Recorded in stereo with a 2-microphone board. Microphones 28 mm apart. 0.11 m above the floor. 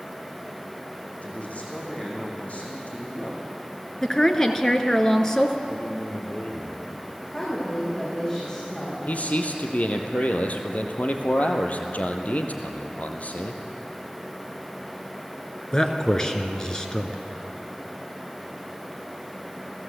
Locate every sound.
1.2 s a man speaking: 55° left (ahead or behind), 6.5 m
4.0 s a woman speaking: 20° left (ahead or behind), 1.7 m
5.7 s a man speaking: 50° left (ahead or behind), 3 m
7.3 s a woman speaking: 25° left (ahead or behind), 7.5 m
9.1 s a man speaking: 55° left (ahead or behind), 2.5 m
15.7 s a man speaking: 20° left (ahead or behind), 1.9 m